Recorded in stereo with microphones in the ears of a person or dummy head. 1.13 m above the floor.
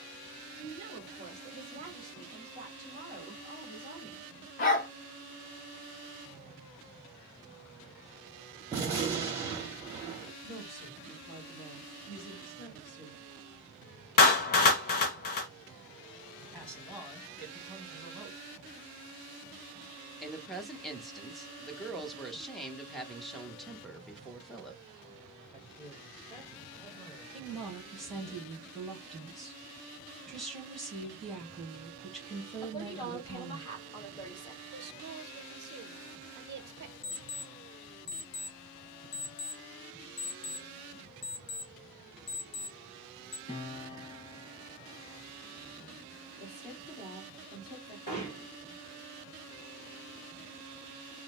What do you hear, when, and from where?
0.6 s a woman speaking: 35° left (ahead or behind), 2 m
4.6 s a dog barking: 30° left (ahead or behind), 0.5 m
8.7 s a gunshot: 20° right (ahead or behind), 1.0 m
10.4 s a woman speaking: 45° left (ahead or behind), 1.8 m
14.2 s a clap: 45° left (ahead or behind), 0.5 m
16.5 s a man speaking: 5° left (ahead or behind), 1.8 m
20.2 s a woman speaking: 5° left (ahead or behind), 0.7 m
25.5 s a man speaking: 10° left (ahead or behind), 1.4 m
27.3 s a woman speaking: 5° left (ahead or behind), 1.3 m
32.6 s a woman speaking: 20° left (ahead or behind), 1.4 m
34.7 s a woman speaking: 55° right (ahead or behind), 0.9 m
37.0 s an alarm clock: 55° left (ahead or behind), 0.5 m
43.5 s a piano: 20° left (ahead or behind), 2 m
46.4 s a woman speaking: 25° left (ahead or behind), 1.3 m
48.1 s hammering: 35° left (ahead or behind), 2 m